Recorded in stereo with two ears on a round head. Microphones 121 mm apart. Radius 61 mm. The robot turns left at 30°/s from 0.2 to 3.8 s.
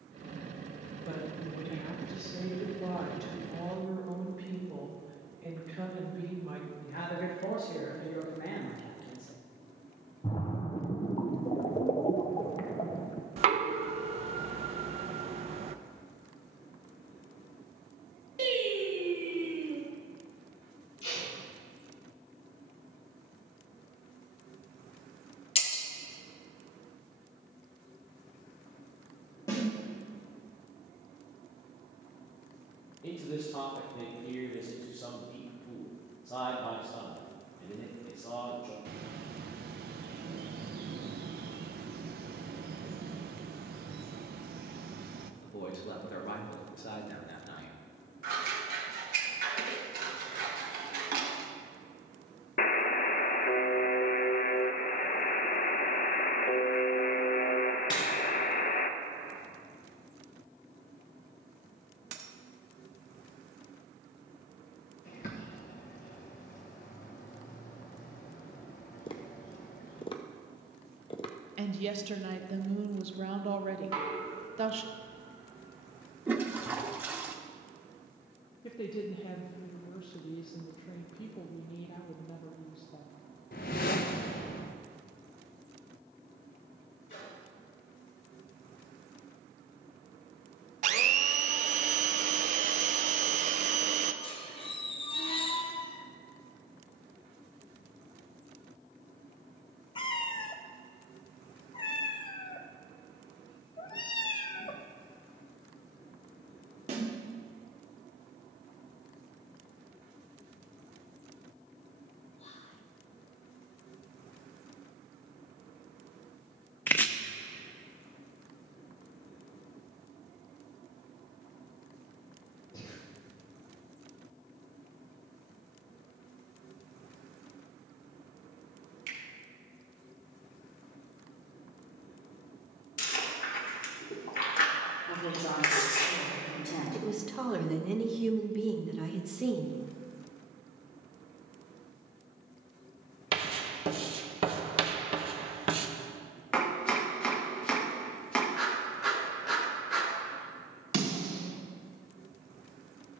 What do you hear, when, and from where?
1.0 s a woman speaking: 65° left, 4 m; by 6.7 s 20° right, 4 m
6.8 s a man speaking: 65° left (ahead or behind), 1.6 m
10.2 s a splash: 35° left (ahead or behind), 0.6 m
13.4 s knocking: 45° right (ahead or behind), 0.5 m
18.4 s singing: 70° right (ahead or behind), 3.5 m
21.0 s tape being pulled: 45° left (ahead or behind), 3 m
25.6 s breaking glass: 45° left (ahead or behind), 1.0 m
29.5 s a snare drum: 25° left (ahead or behind), 3.5 m
33.0 s a man speaking: 20° left (ahead or behind), 1.4 m
38.9 s a bird: 80° right, 0.6 m
45.4 s a man speaking: 75° left (ahead or behind), 1.7 m
48.2 s scissors: 70° right (ahead or behind), 1.7 m
52.6 s a buzzer: 60° left (ahead or behind), 0.6 m
57.9 s a dropped coin: 35° left (ahead or behind), 3.5 m
62.1 s a dropped coin: 55° right (ahead or behind), 1.0 m
65.0 s a bird: 65° left (ahead or behind), 1.2 m
69.1 s tapping: 40° left (ahead or behind), 0.6 m
71.6 s a woman speaking: 50° right (ahead or behind), 0.9 m
73.8 s knocking: 35° right (ahead or behind), 1.9 m
76.3 s a toilet flushing: 15° right (ahead or behind), 0.9 m
78.6 s a woman speaking: 35° left (ahead or behind), 0.6 m
83.5 s a whoosh: 75° left (ahead or behind), 0.6 m
87.1 s a microwave: 75° left (ahead or behind), 3.5 m
90.8 s a blender: 55° right (ahead or behind), 0.5 m
94.2 s a squeak: 40° left (ahead or behind), 0.6 m
100.0 s a cat meowing: 35° left (ahead or behind), 0.5 m
106.9 s a snare drum: 50° right (ahead or behind), 2 m
112.4 s whispering: 50° left (ahead or behind), 0.9 m
116.9 s chopping: 15° left (ahead or behind), 0.6 m
122.7 s breathing: 25° left (ahead or behind), 1.4 m
129.1 s a finger snap: 65° right (ahead or behind), 3.5 m
133.0 s chewing: 65° left (ahead or behind), 1.6 m
135.1 s a woman speaking: 75° left (ahead or behind), 3 m
136.9 s a woman speaking: 5° right (ahead or behind), 1.2 m
143.3 s writing: 40° right (ahead or behind), 0.8 m
146.5 s chopping: 10° left (ahead or behind), 1.9 m
148.6 s a clap: centre (ahead or behind), 3.5 m
150.9 s a snare drum: 65° right (ahead or behind), 3 m